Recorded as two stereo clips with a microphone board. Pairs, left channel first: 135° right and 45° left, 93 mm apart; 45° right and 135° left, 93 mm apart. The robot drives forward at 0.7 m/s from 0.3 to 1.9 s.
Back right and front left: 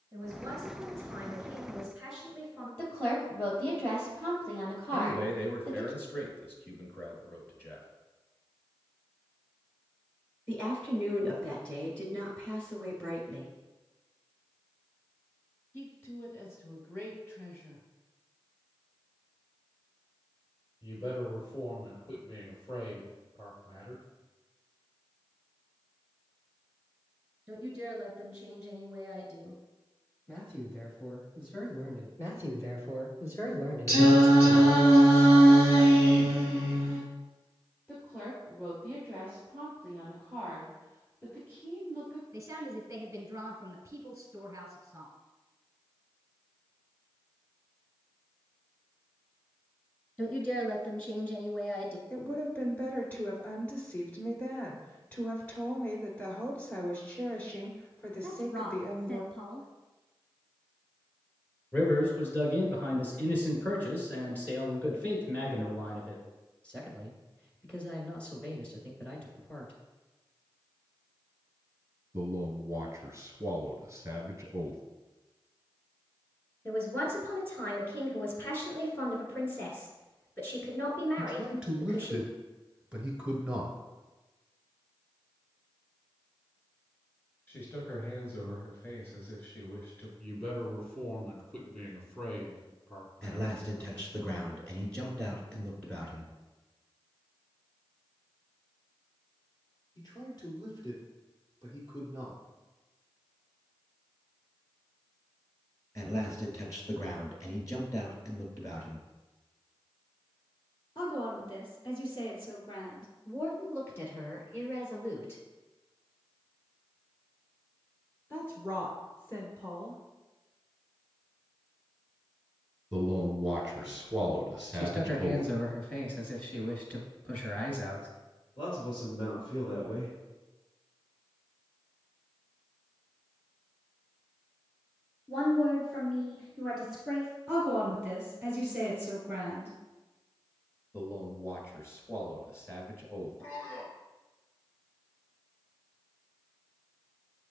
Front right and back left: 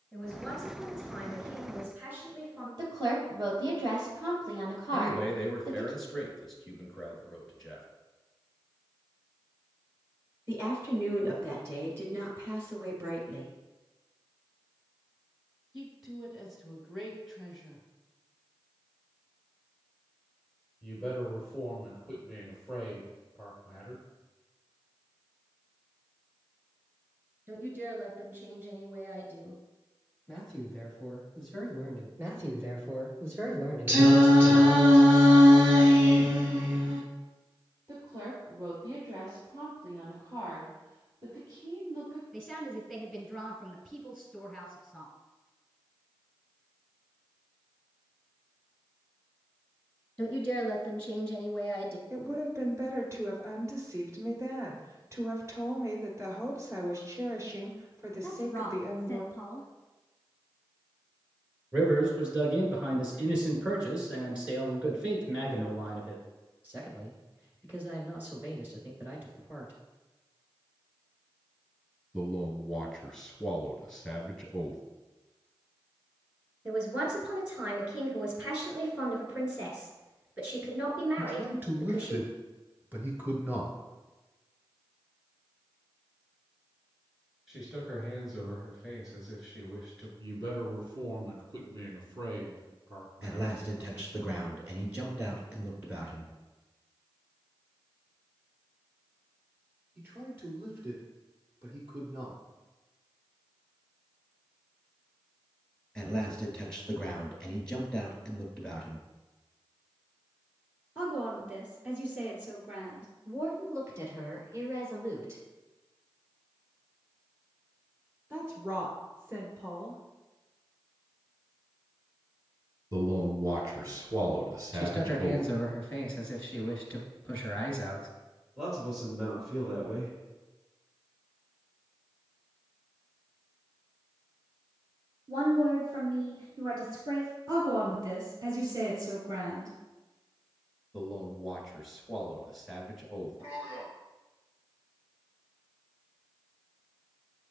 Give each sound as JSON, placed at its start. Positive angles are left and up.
{"t": 0.1, "sound": "a man speaking", "azimuth_deg": 30, "distance_m": 1.8}
{"t": 2.8, "sound": "a woman speaking", "azimuth_deg": 165, "distance_m": 2.0}
{"t": 4.9, "sound": "a man speaking", "azimuth_deg": -125, "distance_m": 1.1}
{"t": 10.5, "sound": "a woman speaking", "azimuth_deg": 155, "distance_m": 1.7}
{"t": 15.7, "sound": "a woman speaking", "azimuth_deg": -140, "distance_m": 1.4}
{"t": 20.8, "sound": "a man speaking", "azimuth_deg": -140, "distance_m": 1.7}
{"t": 27.5, "sound": "a woman speaking", "azimuth_deg": 105, "distance_m": 1.7}
{"t": 30.3, "sound": "a man speaking", "azimuth_deg": -135, "distance_m": 1.8}
{"t": 32.2, "sound": "a man speaking", "azimuth_deg": -175, "distance_m": 1.7}
{"t": 33.9, "sound": "singing", "azimuth_deg": -170, "distance_m": 1.8}
{"t": 37.9, "sound": "a woman speaking", "azimuth_deg": 155, "distance_m": 1.6}
{"t": 42.3, "sound": "a woman speaking", "azimuth_deg": 55, "distance_m": 1.3}
{"t": 50.2, "sound": "a woman speaking", "azimuth_deg": -85, "distance_m": 1.1}
{"t": 52.1, "sound": "a woman speaking", "azimuth_deg": 170, "distance_m": 1.4}
{"t": 58.2, "sound": "a woman speaking", "azimuth_deg": -65, "distance_m": 1.3}
{"t": 61.7, "sound": "a man speaking", "azimuth_deg": -170, "distance_m": 1.5}
{"t": 66.6, "sound": "a man speaking", "azimuth_deg": 170, "distance_m": 1.4}
{"t": 72.1, "sound": "a man speaking", "azimuth_deg": 45, "distance_m": 1.3}
{"t": 76.7, "sound": "a man speaking", "azimuth_deg": -170, "distance_m": 1.4}
{"t": 81.2, "sound": "a man speaking", "azimuth_deg": 105, "distance_m": 1.2}
{"t": 87.5, "sound": "a man speaking", "azimuth_deg": -145, "distance_m": 1.1}
{"t": 90.2, "sound": "a man speaking", "azimuth_deg": 150, "distance_m": 2.0}
{"t": 93.2, "sound": "a man speaking", "azimuth_deg": 170, "distance_m": 1.1}
{"t": 100.0, "sound": "a man speaking", "azimuth_deg": -165, "distance_m": 2.0}
{"t": 106.0, "sound": "a man speaking", "azimuth_deg": -120, "distance_m": 1.3}
{"t": 111.0, "sound": "a woman speaking", "azimuth_deg": -160, "distance_m": 2.0}
{"t": 113.2, "sound": "a woman speaking", "azimuth_deg": 175, "distance_m": 1.9}
{"t": 118.3, "sound": "a woman speaking", "azimuth_deg": 180, "distance_m": 1.7}
{"t": 122.9, "sound": "a man speaking", "azimuth_deg": 130, "distance_m": 1.4}
{"t": 124.7, "sound": "a man speaking", "azimuth_deg": -95, "distance_m": 1.1}
{"t": 128.6, "sound": "a man speaking", "azimuth_deg": -160, "distance_m": 2.0}
{"t": 135.3, "sound": "a woman speaking", "azimuth_deg": 145, "distance_m": 1.9}
{"t": 137.5, "sound": "a woman speaking", "azimuth_deg": 120, "distance_m": 1.3}
{"t": 140.9, "sound": "a man speaking", "azimuth_deg": -135, "distance_m": 1.2}
{"t": 143.4, "sound": "a man speaking", "azimuth_deg": 175, "distance_m": 1.8}